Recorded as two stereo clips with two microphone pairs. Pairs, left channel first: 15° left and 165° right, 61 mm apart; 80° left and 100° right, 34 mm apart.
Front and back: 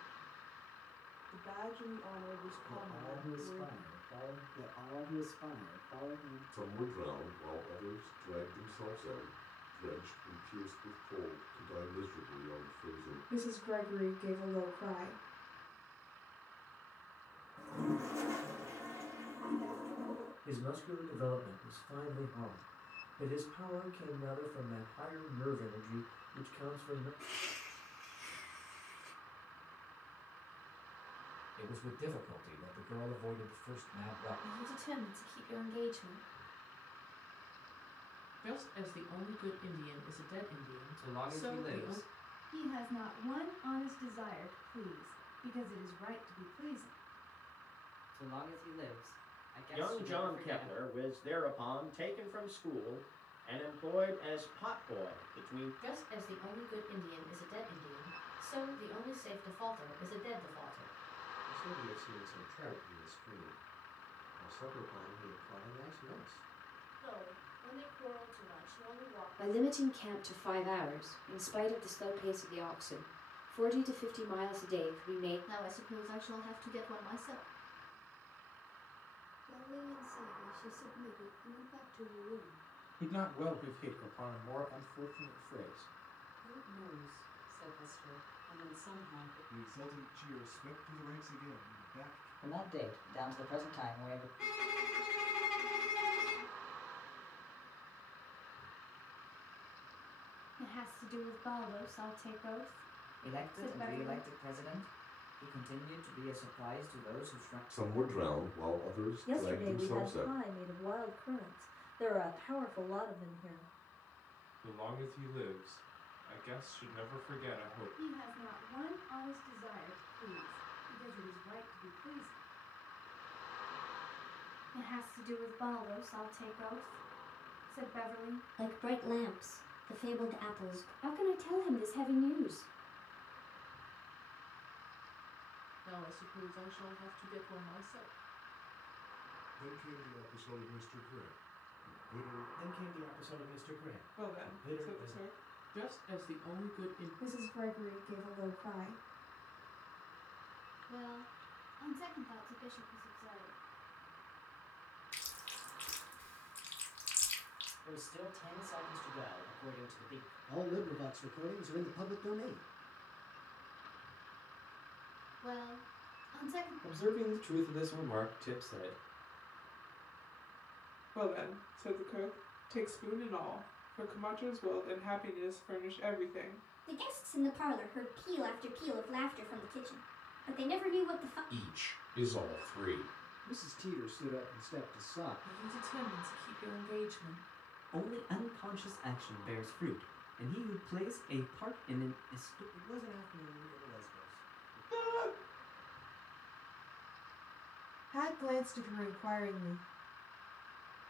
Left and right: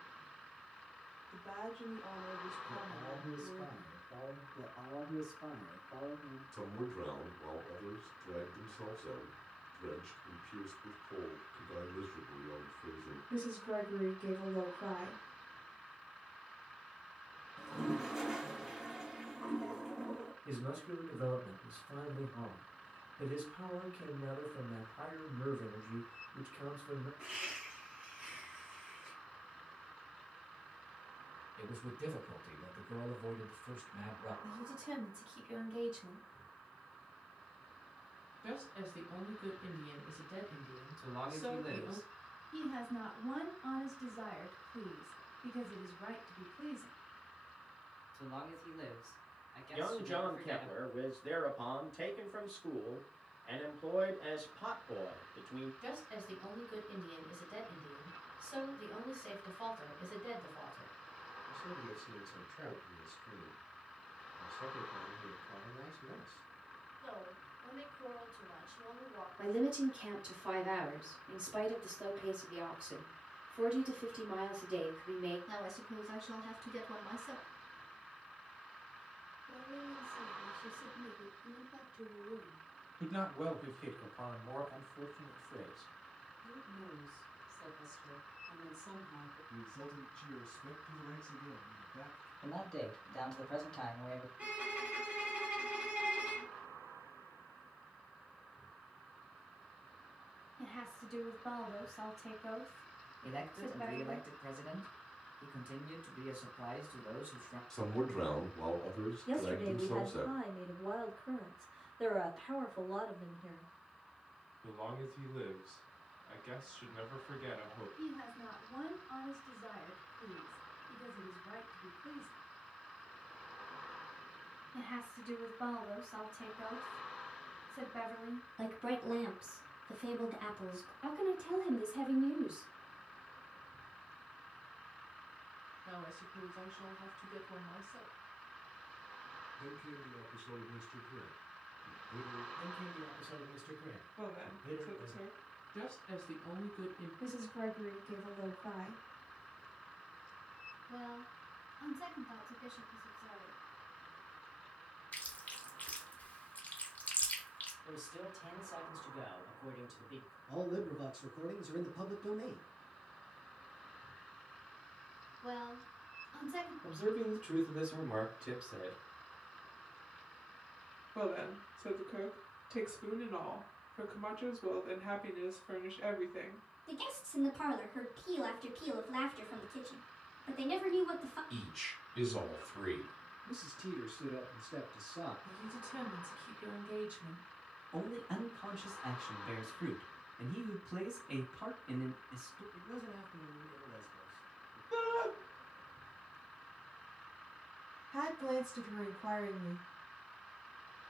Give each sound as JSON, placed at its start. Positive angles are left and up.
{"t": 1.3, "sound": "a woman speaking", "azimuth_deg": -170, "distance_m": 1.1}
{"t": 2.7, "sound": "a man speaking", "azimuth_deg": -55, "distance_m": 1.8}
{"t": 4.5, "sound": "a man speaking", "azimuth_deg": -75, "distance_m": 1.1}
{"t": 6.5, "sound": "a man speaking", "azimuth_deg": 170, "distance_m": 1.4}
{"t": 13.3, "sound": "a woman speaking", "azimuth_deg": -120, "distance_m": 1.8}
{"t": 17.6, "sound": "a toilet flushing", "azimuth_deg": -175, "distance_m": 0.6}
{"t": 20.4, "sound": "a man speaking", "azimuth_deg": -120, "distance_m": 1.8}
{"t": 27.2, "sound": "laughter", "azimuth_deg": -80, "distance_m": 1.6}
{"t": 31.6, "sound": "a man speaking", "azimuth_deg": -115, "distance_m": 1.9}
{"t": 34.4, "sound": "a woman speaking", "azimuth_deg": -105, "distance_m": 1.4}
{"t": 38.4, "sound": "a woman speaking", "azimuth_deg": -85, "distance_m": 1.9}
{"t": 41.0, "sound": "a man speaking", "azimuth_deg": -95, "distance_m": 1.4}
{"t": 42.5, "sound": "a woman speaking", "azimuth_deg": -165, "distance_m": 1.0}
{"t": 48.1, "sound": "a man speaking", "azimuth_deg": 180, "distance_m": 1.5}
{"t": 49.7, "sound": "a man speaking", "azimuth_deg": -165, "distance_m": 1.2}
{"t": 55.8, "sound": "a woman speaking", "azimuth_deg": -115, "distance_m": 2.0}
{"t": 61.5, "sound": "a man speaking", "azimuth_deg": 145, "distance_m": 1.7}
{"t": 67.0, "sound": "a woman speaking", "azimuth_deg": -125, "distance_m": 2.0}
{"t": 69.4, "sound": "a woman speaking", "azimuth_deg": -75, "distance_m": 1.5}
{"t": 75.5, "sound": "a woman speaking", "azimuth_deg": -40, "distance_m": 1.5}
{"t": 79.5, "sound": "a woman speaking", "azimuth_deg": -105, "distance_m": 1.6}
{"t": 83.0, "sound": "a man speaking", "azimuth_deg": -15, "distance_m": 1.0}
{"t": 86.4, "sound": "a woman speaking", "azimuth_deg": -175, "distance_m": 1.8}
{"t": 89.5, "sound": "a man speaking", "azimuth_deg": 125, "distance_m": 1.7}
{"t": 92.4, "sound": "a man speaking", "azimuth_deg": 50, "distance_m": 1.0}
{"t": 94.4, "sound": "a violin", "azimuth_deg": -85, "distance_m": 1.1}
{"t": 100.6, "sound": "a woman speaking", "azimuth_deg": -15, "distance_m": 1.1}
{"t": 103.2, "sound": "a man speaking", "azimuth_deg": -130, "distance_m": 1.6}
{"t": 107.7, "sound": "a man speaking", "azimuth_deg": 150, "distance_m": 1.2}
{"t": 109.3, "sound": "a woman speaking", "azimuth_deg": -170, "distance_m": 1.2}
{"t": 114.6, "sound": "a man speaking", "azimuth_deg": -145, "distance_m": 1.7}
{"t": 118.0, "sound": "a woman speaking", "azimuth_deg": 155, "distance_m": 1.8}
{"t": 124.7, "sound": "a woman speaking", "azimuth_deg": -135, "distance_m": 1.8}
{"t": 128.6, "sound": "a woman speaking", "azimuth_deg": -60, "distance_m": 1.5}
{"t": 131.0, "sound": "a woman speaking", "azimuth_deg": -65, "distance_m": 1.4}
{"t": 135.8, "sound": "a woman speaking", "azimuth_deg": -130, "distance_m": 1.0}
{"t": 139.6, "sound": "a man speaking", "azimuth_deg": -90, "distance_m": 1.3}
{"t": 142.6, "sound": "a man speaking", "azimuth_deg": -115, "distance_m": 1.9}
{"t": 144.2, "sound": "a woman speaking", "azimuth_deg": -95, "distance_m": 1.3}
{"t": 145.7, "sound": "a woman speaking", "azimuth_deg": 55, "distance_m": 1.2}
{"t": 147.2, "sound": "a woman speaking", "azimuth_deg": -170, "distance_m": 1.2}
{"t": 150.9, "sound": "a woman speaking", "azimuth_deg": -40, "distance_m": 1.4}
{"t": 155.1, "sound": "chewing", "azimuth_deg": 65, "distance_m": 0.6}
{"t": 157.8, "sound": "a man speaking", "azimuth_deg": -60, "distance_m": 1.7}
{"t": 160.5, "sound": "a man speaking", "azimuth_deg": -135, "distance_m": 1.4}
{"t": 165.4, "sound": "a woman speaking", "azimuth_deg": -95, "distance_m": 1.8}
{"t": 166.8, "sound": "a man speaking", "azimuth_deg": -70, "distance_m": 1.3}
{"t": 171.2, "sound": "a woman speaking", "azimuth_deg": -70, "distance_m": 1.4}
{"t": 176.9, "sound": "a woman speaking", "azimuth_deg": 175, "distance_m": 1.6}
{"t": 181.5, "sound": "a man speaking", "azimuth_deg": 170, "distance_m": 1.6}
{"t": 183.4, "sound": "a man speaking", "azimuth_deg": -150, "distance_m": 1.3}
{"t": 185.4, "sound": "a woman speaking", "azimuth_deg": -125, "distance_m": 1.8}
{"t": 187.9, "sound": "a man speaking", "azimuth_deg": -140, "distance_m": 1.2}
{"t": 192.7, "sound": "a man speaking", "azimuth_deg": -65, "distance_m": 1.1}
{"t": 194.9, "sound": "a shout", "azimuth_deg": -50, "distance_m": 1.0}
{"t": 198.1, "sound": "a woman speaking", "azimuth_deg": -25, "distance_m": 1.2}